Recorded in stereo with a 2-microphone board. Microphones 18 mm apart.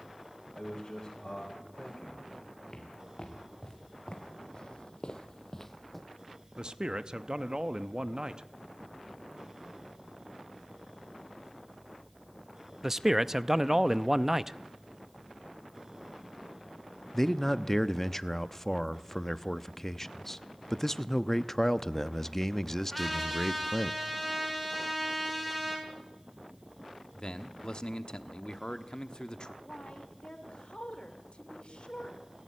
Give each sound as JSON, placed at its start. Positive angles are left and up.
{"t": 0.5, "sound": "a man speaking", "side_deg": 35, "distance_m": 3.5}
{"t": 2.7, "sound": "footsteps", "side_deg": 35, "distance_m": 4.0}
{"t": 6.6, "sound": "a man speaking", "side_deg": -50, "distance_m": 0.7}
{"t": 12.8, "sound": "a man speaking", "side_deg": -20, "distance_m": 0.5}
{"t": 17.1, "sound": "a man speaking", "side_deg": 20, "distance_m": 0.7}
{"t": 22.9, "sound": "a trumpet", "side_deg": -5, "distance_m": 6.0}
{"t": 27.1, "sound": "a man speaking", "side_deg": 50, "distance_m": 1.2}
{"t": 29.6, "sound": "a woman speaking", "side_deg": 70, "distance_m": 2.5}